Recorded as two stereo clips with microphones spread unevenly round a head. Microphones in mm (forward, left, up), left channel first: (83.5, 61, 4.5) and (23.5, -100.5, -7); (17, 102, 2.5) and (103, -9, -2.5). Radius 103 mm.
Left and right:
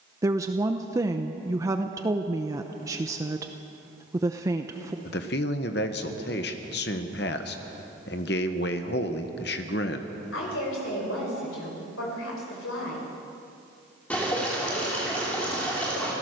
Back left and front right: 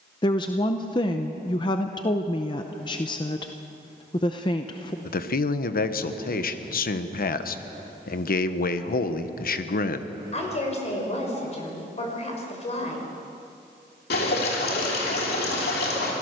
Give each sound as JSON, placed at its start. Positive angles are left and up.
{"t": 0.2, "sound": "a woman speaking", "azimuth_deg": 175, "distance_m": 0.6}
{"t": 5.0, "sound": "a man speaking", "azimuth_deg": 115, "distance_m": 1.2}
{"t": 10.3, "sound": "a woman speaking", "azimuth_deg": 90, "distance_m": 6.0}
{"t": 14.1, "sound": "dripping", "azimuth_deg": 150, "distance_m": 3.0}